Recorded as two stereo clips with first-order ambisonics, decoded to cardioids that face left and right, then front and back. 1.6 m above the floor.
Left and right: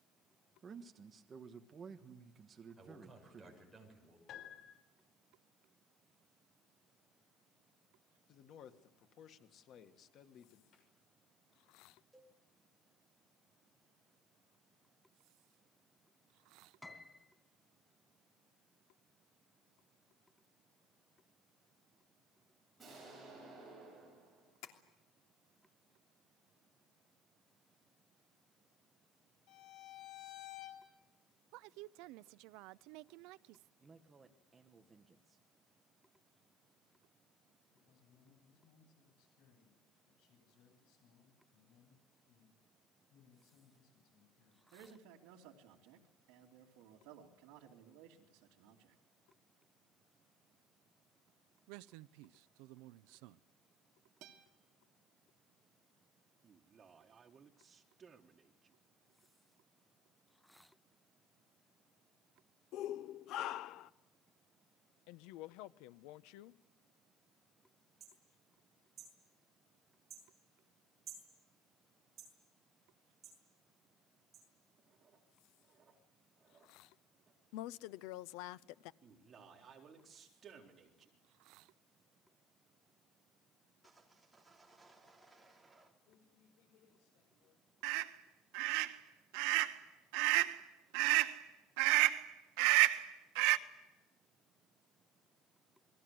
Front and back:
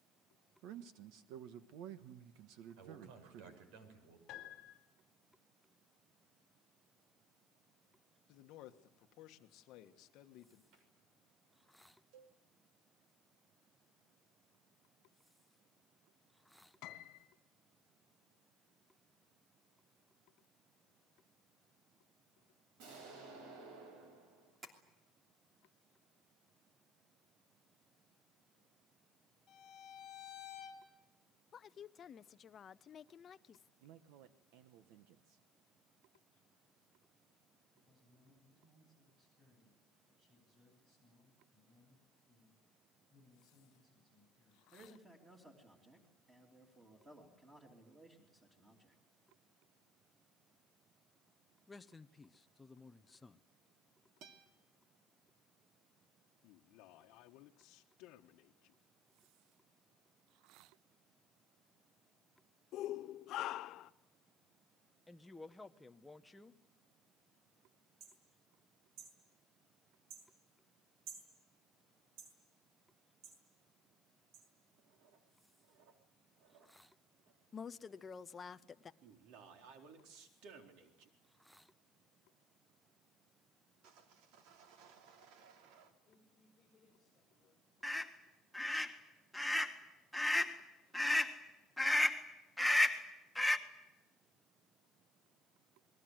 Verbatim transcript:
For instance, there was a boy whom he considered I very pretty. Doctor Duncan will... To the north, the proportion of slaves steadily... De What have you done, Mister Gerard, to make him like you? You might call it animal vengeance. There is, in fact, no such object, and therefore Othello cannot have any relation to such an object. Rest in peace till the morning sun. You lie, I will exterminate you. And you will help him, won't you? Most of the girls laughed at that. You lie, I will exterminate you.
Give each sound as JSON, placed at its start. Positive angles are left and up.
{"t": 0.6, "sound": "a man speaking", "azimuth_deg": -155, "distance_m": 1.3}
{"t": 2.8, "sound": "a man speaking", "azimuth_deg": -175, "distance_m": 6.5}
{"t": 4.3, "sound": "a piano", "azimuth_deg": 45, "distance_m": 4.0}
{"t": 8.3, "sound": "a man speaking", "azimuth_deg": 40, "distance_m": 1.7}
{"t": 10.7, "sound": "a cupboard door", "azimuth_deg": 145, "distance_m": 7.0}
{"t": 12.1, "sound": "a cowbell", "azimuth_deg": -170, "distance_m": 3.5}
{"t": 16.8, "sound": "a piano", "azimuth_deg": 10, "distance_m": 2.5}
{"t": 22.8, "sound": "an explosion", "azimuth_deg": -170, "distance_m": 10.0}
{"t": 24.6, "sound": "tapping", "azimuth_deg": 105, "distance_m": 3.0}
{"t": 29.5, "sound": "a violin", "azimuth_deg": 70, "distance_m": 6.0}
{"t": 31.5, "sound": "a woman speaking", "azimuth_deg": -65, "distance_m": 0.6}
{"t": 33.8, "sound": "a man speaking", "azimuth_deg": -165, "distance_m": 1.3}
{"t": 37.7, "sound": "a man speaking", "azimuth_deg": 110, "distance_m": 10.0}
{"t": 44.7, "sound": "a man speaking", "azimuth_deg": -110, "distance_m": 3.0}
{"t": 51.7, "sound": "a man speaking", "azimuth_deg": -80, "distance_m": 0.6}
{"t": 54.2, "sound": "a guitar", "azimuth_deg": -130, "distance_m": 2.0}
{"t": 56.4, "sound": "a man speaking", "azimuth_deg": -25, "distance_m": 1.1}
{"t": 62.7, "sound": "a shout", "azimuth_deg": 45, "distance_m": 0.8}
{"t": 65.1, "sound": "a woman speaking", "azimuth_deg": 85, "distance_m": 0.9}
{"t": 68.0, "sound": "hammering", "azimuth_deg": -150, "distance_m": 9.0}
{"t": 74.8, "sound": "writing", "azimuth_deg": -160, "distance_m": 4.0}
{"t": 77.5, "sound": "a woman speaking", "azimuth_deg": 70, "distance_m": 0.7}
{"t": 79.0, "sound": "a man speaking", "azimuth_deg": -155, "distance_m": 4.0}
{"t": 83.8, "sound": "sawing", "azimuth_deg": -170, "distance_m": 3.0}
{"t": 86.0, "sound": "a woman speaking", "azimuth_deg": 80, "distance_m": 8.5}
{"t": 87.8, "sound": "a scream", "azimuth_deg": -90, "distance_m": 1.7}